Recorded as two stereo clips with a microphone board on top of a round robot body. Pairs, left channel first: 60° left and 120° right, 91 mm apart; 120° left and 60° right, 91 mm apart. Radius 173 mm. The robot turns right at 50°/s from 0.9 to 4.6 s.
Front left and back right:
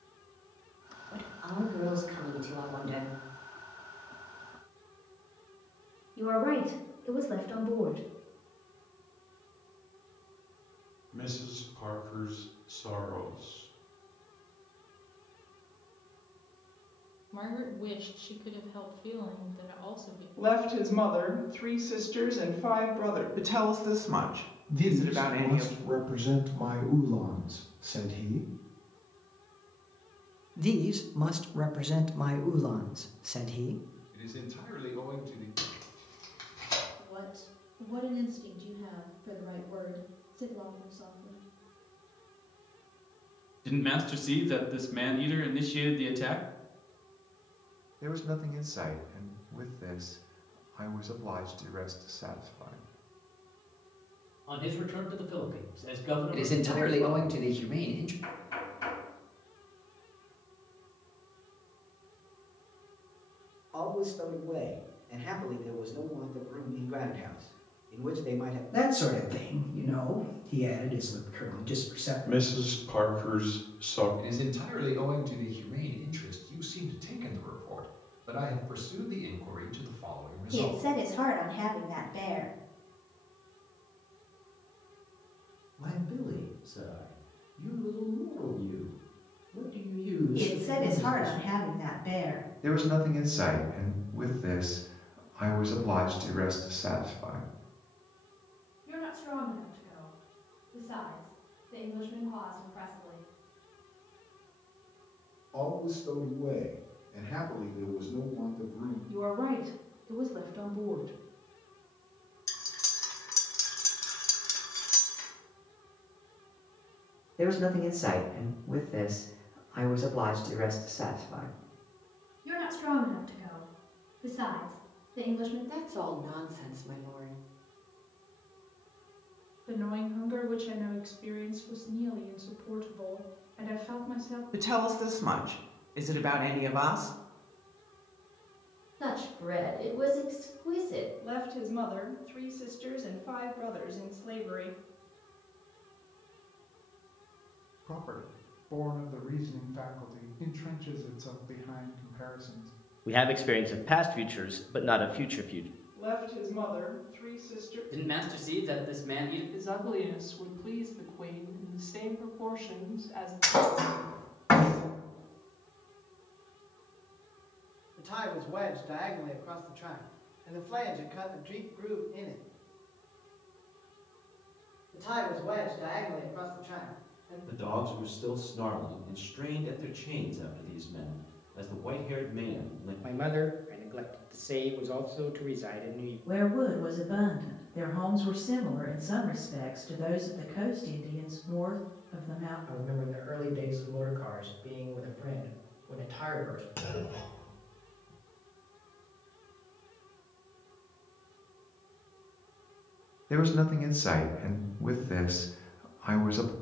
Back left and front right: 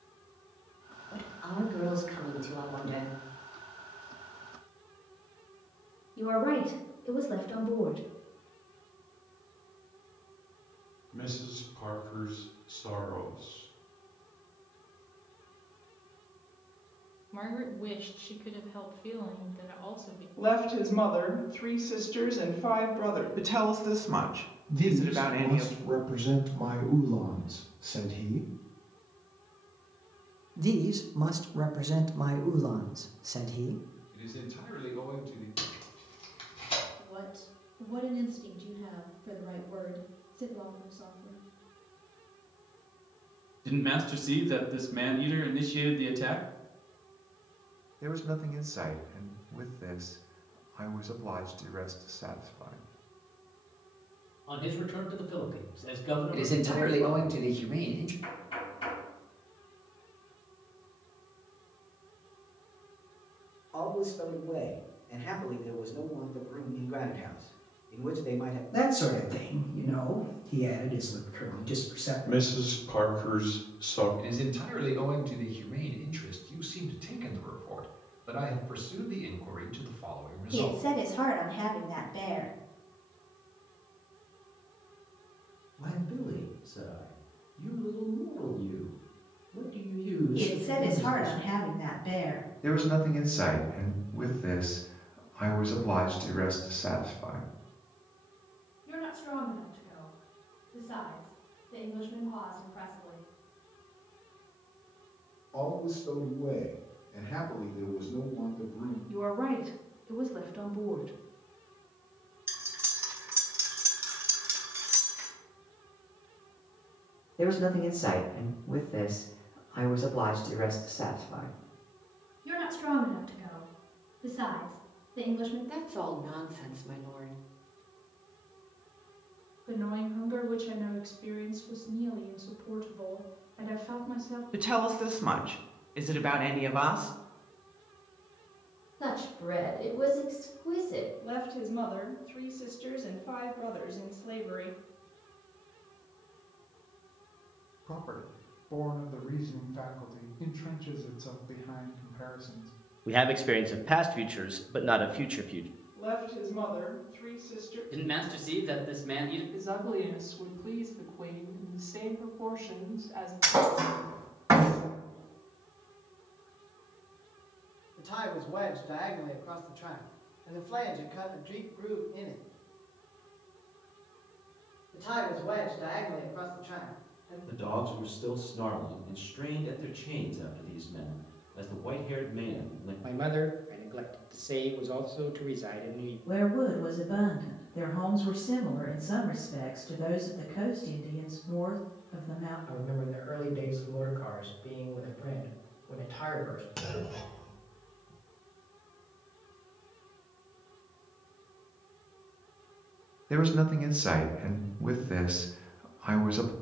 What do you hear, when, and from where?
1.1 s a woman speaking: 175° left, 1.4 m; by 3.1 s 85° right, 1.4 m
6.2 s a woman speaking: 125° left, 1.6 m
11.1 s a man speaking: 100° left, 2 m
17.3 s a woman speaking: 55° left, 1.0 m
20.4 s a woman speaking: 95° left, 1.7 m
23.4 s a woman speaking: 90° right, 0.8 m
24.7 s a man speaking: 55° right, 1.3 m
30.6 s a man speaking: 40° right, 0.6 m
34.1 s a man speaking: 115° left, 1.7 m
35.6 s tape being pulled: 110° left, 1.3 m
37.0 s a woman speaking: 85° right, 1.7 m
43.6 s a man speaking: 30° right, 1.0 m
48.0 s a man speaking: 100° right, 0.7 m
54.5 s a man speaking: 105° left, 2 m
56.3 s a man speaking: 25° right, 1.4 m
58.2 s knocking: 110° left, 2.0 m
63.7 s a man speaking: 170° left, 1.5 m
68.7 s a man speaking: 125° left, 1.7 m
72.2 s a man speaking: 130° left, 1.4 m
74.2 s a man speaking: 125° right, 1.4 m
80.5 s a woman speaking: 90° left, 1.6 m
85.8 s a man speaking: 95° left, 1.9 m
90.3 s a woman speaking: 120° left, 1.5 m
92.6 s a man speaking: 170° left, 1.2 m
98.9 s a woman speaking: 105° left, 2 m
105.5 s a man speaking: 110° left, 1.5 m
109.1 s a woman speaking: 135° right, 1.3 m
112.5 s cutlery clinking: 5° left, 0.7 m
117.4 s a man speaking: 130° left, 1.5 m
122.5 s a woman speaking: 95° right, 1.7 m
125.7 s a woman speaking: 130° right, 1.2 m
129.7 s a woman speaking: 50° right, 1.5 m
134.5 s a woman speaking: 130° right, 0.8 m
139.0 s a woman speaking: 145° left, 1.9 m
141.2 s a woman speaking: 135° left, 1.9 m
147.9 s a man speaking: 95° left, 0.8 m
153.1 s a man speaking: 5° left, 0.6 m
156.0 s a woman speaking: 100° left, 1.6 m
157.9 s a man speaking: 115° right, 1.2 m
159.5 s a woman speaking: 15° right, 1.7 m
163.4 s a thud: 5° right, 1.4 m
168.0 s a man speaking: 130° left, 1.7 m
174.9 s a man speaking: 105° left, 2 m
177.5 s a man speaking: 115° left, 1.7 m
183.0 s a man speaking: 65° right, 0.9 m
186.3 s a woman speaking: 135° left, 1.5 m
192.7 s a man speaking: 160° left, 1.4 m
196.8 s a clunk: 40° left, 0.7 m
203.3 s a man speaking: 5° left, 0.9 m